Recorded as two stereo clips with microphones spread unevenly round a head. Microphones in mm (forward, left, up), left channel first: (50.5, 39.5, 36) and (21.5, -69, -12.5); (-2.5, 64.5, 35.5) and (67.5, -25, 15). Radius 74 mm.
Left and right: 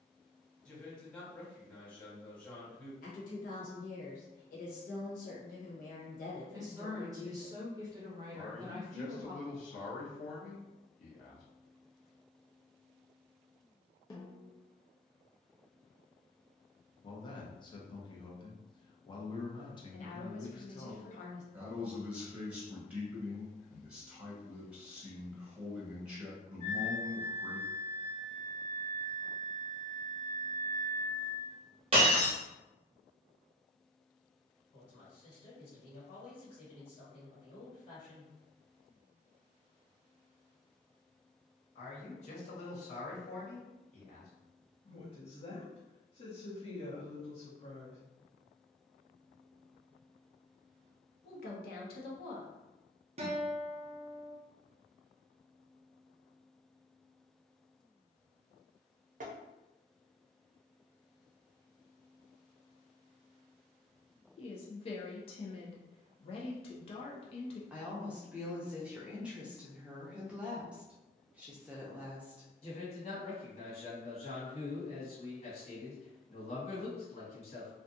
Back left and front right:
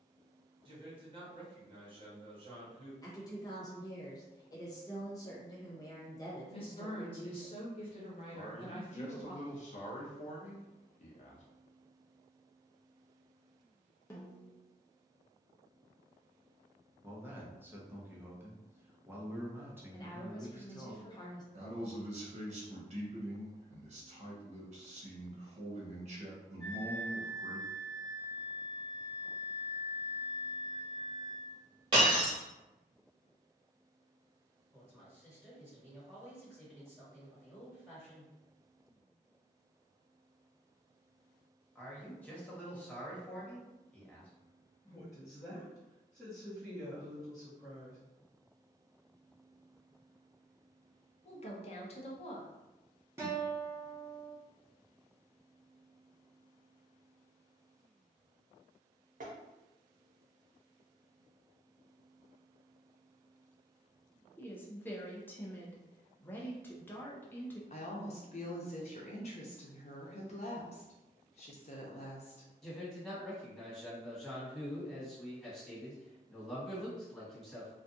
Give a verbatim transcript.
Javed did not recognize Jean Valjean, who, after two thousand years, it is still uncertain to whom we are indebted for this story. Burns is so gifted a writer, are but you I feel just a little sorry for me? He asked. Well then, said Don Quixote, while we were mounting, an arrow was permitted for harness. The shadows of his face were deepening, and his tight lips seemed holding in check the moan of great. Towards my sister, his demeanor always exhibited something of the old-fashioned. Are you just a little sorry for me? He asked. What is that? Said Sophia, a little surprised. We'll go down to the wood. He is very timid, ready to dart into... I almost feel as if your interest in her had lapsed, she said at last. Javert did not recognize Jean Valjean, who, as we have stated, no longer looked like himself.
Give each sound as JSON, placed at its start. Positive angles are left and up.
{"t": 0.7, "sound": "a man speaking", "azimuth_deg": -10, "distance_m": 1.4}
{"t": 3.0, "sound": "a woman speaking", "azimuth_deg": 70, "distance_m": 1.2}
{"t": 6.5, "sound": "a woman speaking", "azimuth_deg": 180, "distance_m": 0.6}
{"t": 8.3, "sound": "a man speaking", "azimuth_deg": 115, "distance_m": 0.6}
{"t": 14.1, "sound": "a snare drum", "azimuth_deg": 75, "distance_m": 0.7}
{"t": 17.0, "sound": "a man speaking", "azimuth_deg": 15, "distance_m": 0.8}
{"t": 19.9, "sound": "a woman speaking", "azimuth_deg": 75, "distance_m": 0.8}
{"t": 21.5, "sound": "a man speaking", "azimuth_deg": -30, "distance_m": 1.4}
{"t": 26.6, "sound": "a flute", "azimuth_deg": -30, "distance_m": 1.6}
{"t": 31.9, "sound": "breaking glass", "azimuth_deg": -75, "distance_m": 1.0}
{"t": 34.7, "sound": "a man speaking", "azimuth_deg": 40, "distance_m": 1.5}
{"t": 41.8, "sound": "a man speaking", "azimuth_deg": 50, "distance_m": 1.4}
{"t": 44.9, "sound": "a woman speaking", "azimuth_deg": 35, "distance_m": 1.0}
{"t": 51.2, "sound": "a woman speaking", "azimuth_deg": 90, "distance_m": 0.7}
{"t": 53.2, "sound": "a guitar", "azimuth_deg": -115, "distance_m": 0.6}
{"t": 59.2, "sound": "tapping", "azimuth_deg": -85, "distance_m": 0.6}
{"t": 64.4, "sound": "a woman speaking", "azimuth_deg": 60, "distance_m": 0.5}
{"t": 67.7, "sound": "a woman speaking", "azimuth_deg": 160, "distance_m": 0.5}
{"t": 72.6, "sound": "a man speaking", "azimuth_deg": 40, "distance_m": 1.7}